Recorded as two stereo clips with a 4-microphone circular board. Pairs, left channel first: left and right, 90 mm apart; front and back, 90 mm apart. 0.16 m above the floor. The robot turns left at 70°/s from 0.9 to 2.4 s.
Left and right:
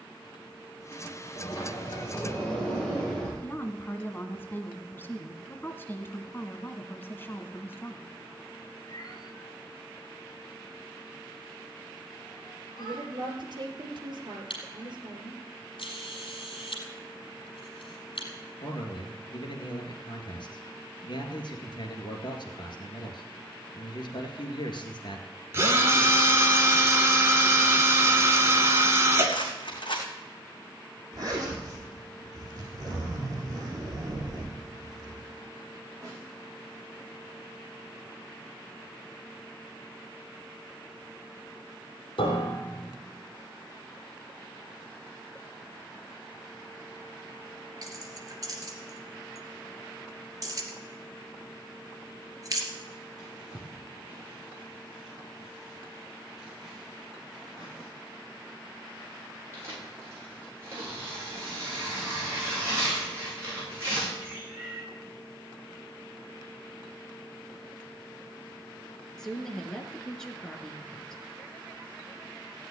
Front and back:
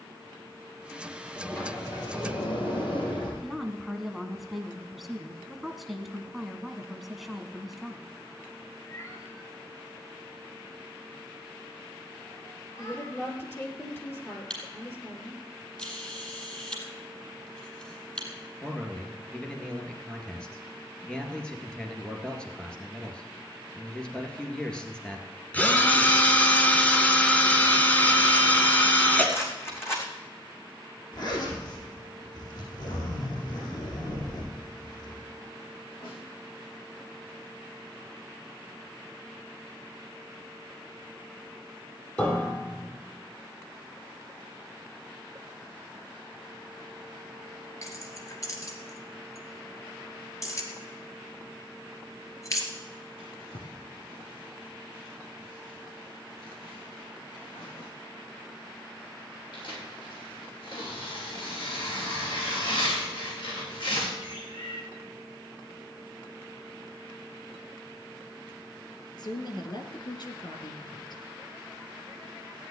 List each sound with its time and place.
1.4 s a sliding door: 80° left, 5 m; by 3.3 s 5° left, 5 m
3.4 s a woman speaking: 95° left, 1.1 m
8.8 s a cat meowing: 50° left, 1.7 m
12.8 s a woman speaking: 65° right, 3 m
14.5 s a camera shutter: 80° left, 4.5 m
18.6 s a man speaking: 80° left, 2.5 m
25.5 s a drill: 60° right, 2.0 m
29.3 s a rattle: 60° left, 3.5 m
31.1 s a zipper: 40° right, 5 m
36.0 s a snare drum: 35° right, 10 m
42.2 s a piano: 70° left, 4 m
47.8 s keys jangling: 50° right, 2.5 m
53.2 s a drawer: 10° right, 4.5 m
59.5 s tearing paper: 30° right, 8 m
64.2 s a bird: 20° right, 6 m
69.2 s a woman speaking: 10° left, 1.8 m